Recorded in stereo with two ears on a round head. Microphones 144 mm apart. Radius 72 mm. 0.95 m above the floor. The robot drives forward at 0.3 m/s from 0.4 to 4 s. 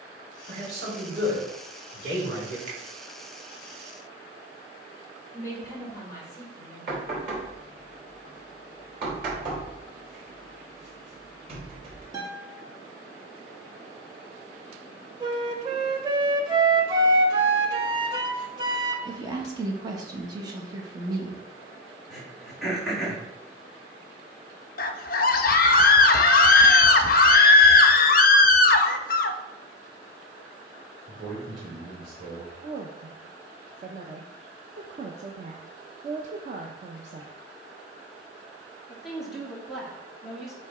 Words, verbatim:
Perhaps something good. A game like it. Inventando farmácia. If you ask any questions, you shall hear from me. Said Mother. Of course, said Dad. You're too hard upon yourself. But things do look black. No use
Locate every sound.
0.5 s a man speaking: 65° right (ahead or behind), 3 m; by 2.6 s 75° right (ahead or behind), 3 m
2.7 s a finger snap: 50° right (ahead or behind), 1.5 m
5.3 s a woman speaking: 20° left (ahead or behind), 3.5 m
6.9 s knocking: 55° right (ahead or behind), 3 m
12.1 s a guitar: 20° right (ahead or behind), 1.6 m
15.2 s a flute: 30° right (ahead or behind), 0.9 m
19.1 s a woman speaking: 25° right (ahead or behind), 1.2 m
22.1 s throat clearing: centre (ahead or behind), 2 m
24.8 s a scream: 60° left (ahead or behind), 0.8 m
31.1 s a man speaking: 50° right (ahead or behind), 2.5 m
32.6 s a woman speaking: 45° right (ahead or behind), 0.7 m
38.9 s a woman speaking: centre (ahead or behind), 1.9 m